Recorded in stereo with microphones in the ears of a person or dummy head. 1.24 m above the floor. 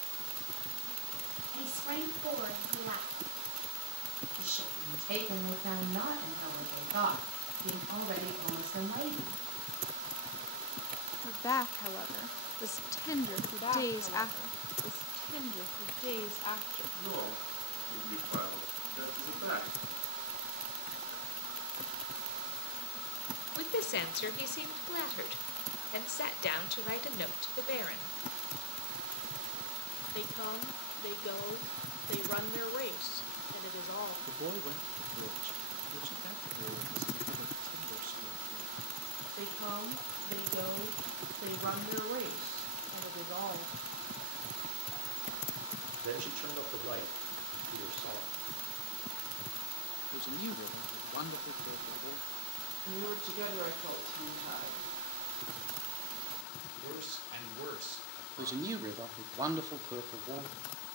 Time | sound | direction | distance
1.5 | a woman speaking | 50° right (ahead or behind) | 6 m
4.4 | a woman speaking | 60° right (ahead or behind) | 5 m
11.2 | a woman speaking | 20° left (ahead or behind) | 0.6 m
13.4 | a woman speaking | 25° left (ahead or behind) | 1.2 m
16.9 | a man speaking | 80° right | 6 m
23.6 | a woman speaking | 60° left (ahead or behind) | 1.5 m
30.1 | a woman speaking | 65° left (ahead or behind) | 1.4 m
34.3 | a man speaking | 50° right (ahead or behind) | 1.7 m
39.4 | a woman speaking | 55° right (ahead or behind) | 2 m
46.0 | a man speaking | 75° right (ahead or behind) | 3.5 m
50.1 | a man speaking | 65° left (ahead or behind) | 1.0 m
52.9 | a woman speaking | 55° right (ahead or behind) | 4.5 m
56.8 | a man speaking | 75° right (ahead or behind) | 5.5 m
58.4 | a man speaking | 20° right (ahead or behind) | 2.0 m